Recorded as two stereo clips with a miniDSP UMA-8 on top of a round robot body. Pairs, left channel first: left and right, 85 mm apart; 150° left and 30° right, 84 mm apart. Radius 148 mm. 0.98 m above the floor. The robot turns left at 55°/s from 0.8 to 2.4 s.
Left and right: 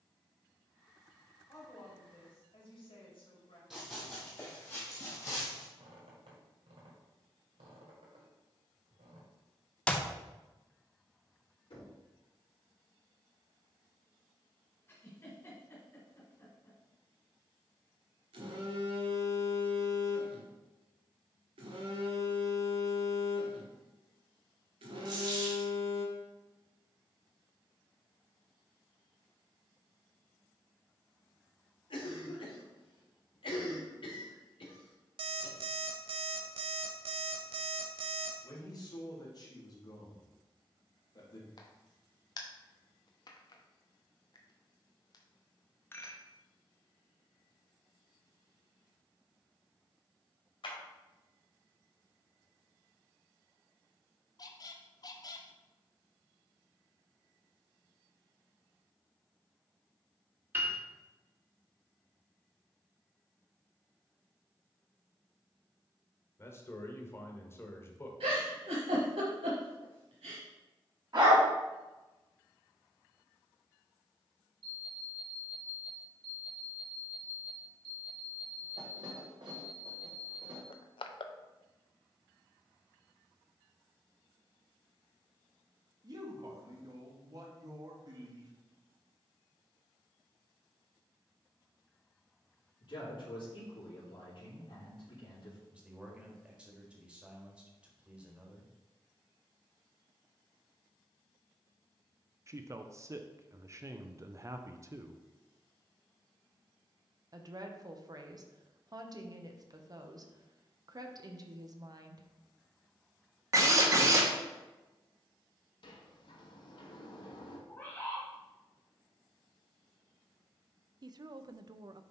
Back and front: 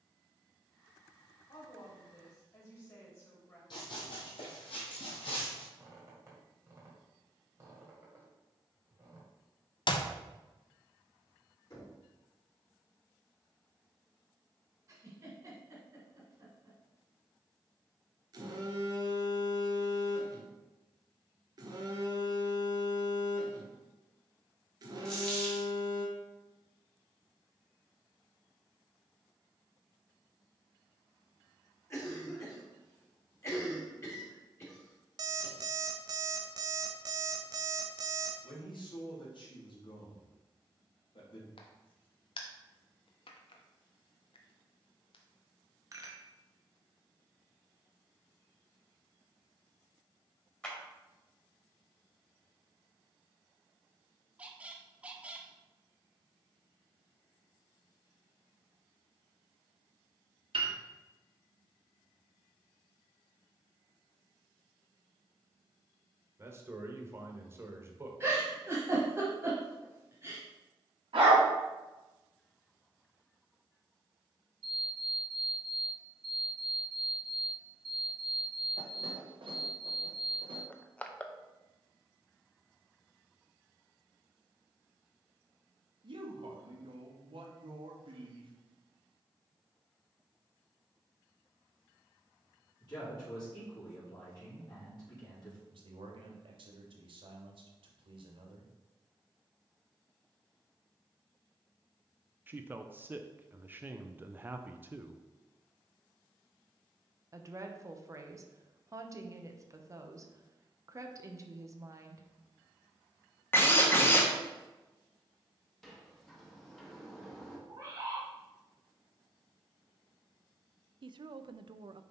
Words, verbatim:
I'll go off of this. As you say it so graphically. When he saw that she was gone, that the that story you find in Sawyer's book. You hardly know what you're believing. The judge was equally obliging and began to force the organ of Exeter to be silenced to please another. She felt sick and ashamed and happy too. A dreadful phrase, haunting in its pathos, crept into his mind. He threw open the door of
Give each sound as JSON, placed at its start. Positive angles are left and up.
{"t": 1.5, "sound": "a woman speaking", "azimuth_deg": 145, "distance_m": 3.0}
{"t": 3.7, "sound": "running footsteps", "azimuth_deg": 180, "distance_m": 1.8}
{"t": 5.8, "sound": "a squeak", "azimuth_deg": -90, "distance_m": 1.6}
{"t": 9.9, "sound": "a clap", "azimuth_deg": 165, "distance_m": 0.9}
{"t": 11.7, "sound": "knocking", "azimuth_deg": 105, "distance_m": 3.5}
{"t": 14.9, "sound": "a giggle", "azimuth_deg": 25, "distance_m": 1.5}
{"t": 18.3, "sound": "a phone buzzing", "azimuth_deg": -75, "distance_m": 0.9}
{"t": 25.1, "sound": "a dropped coin", "azimuth_deg": -125, "distance_m": 1.4}
{"t": 31.9, "sound": "a cough", "azimuth_deg": 95, "distance_m": 2.5}
{"t": 35.2, "sound": "an alarm clock", "azimuth_deg": -75, "distance_m": 0.5}
{"t": 38.4, "sound": "a man speaking", "azimuth_deg": 130, "distance_m": 2.5}
{"t": 41.6, "sound": "a crack", "azimuth_deg": 130, "distance_m": 0.7}
{"t": 45.9, "sound": "a rattle", "azimuth_deg": 25, "distance_m": 0.7}
{"t": 50.6, "sound": "a clap", "azimuth_deg": 75, "distance_m": 2.0}
{"t": 54.4, "sound": "a squeak", "azimuth_deg": 45, "distance_m": 0.7}
{"t": 60.5, "sound": "a piano", "azimuth_deg": -20, "distance_m": 1.2}
{"t": 66.4, "sound": "a man speaking", "azimuth_deg": 30, "distance_m": 1.4}
{"t": 68.2, "sound": "a giggle", "azimuth_deg": -95, "distance_m": 1.1}
{"t": 71.1, "sound": "a dog barking", "azimuth_deg": -55, "distance_m": 2.5}
{"t": 74.6, "sound": "an alarm clock", "azimuth_deg": -60, "distance_m": 1.7}
{"t": 80.7, "sound": "crushing", "azimuth_deg": 75, "distance_m": 0.6}
{"t": 86.0, "sound": "a man speaking", "azimuth_deg": -45, "distance_m": 1.9}
{"t": 92.8, "sound": "a man speaking", "azimuth_deg": 110, "distance_m": 3.0}
{"t": 95.7, "sound": "a man speaking", "azimuth_deg": -15, "distance_m": 1.6}
{"t": 102.5, "sound": "a man speaking", "azimuth_deg": -80, "distance_m": 0.7}
{"t": 107.3, "sound": "a woman speaking", "azimuth_deg": -70, "distance_m": 1.2}
{"t": 113.5, "sound": "a drill", "azimuth_deg": -145, "distance_m": 1.0}
{"t": 115.8, "sound": "a sliding door", "azimuth_deg": 65, "distance_m": 1.2}
{"t": 117.7, "sound": "a bird", "azimuth_deg": 20, "distance_m": 1.2}
{"t": 121.0, "sound": "a woman speaking", "azimuth_deg": -55, "distance_m": 0.5}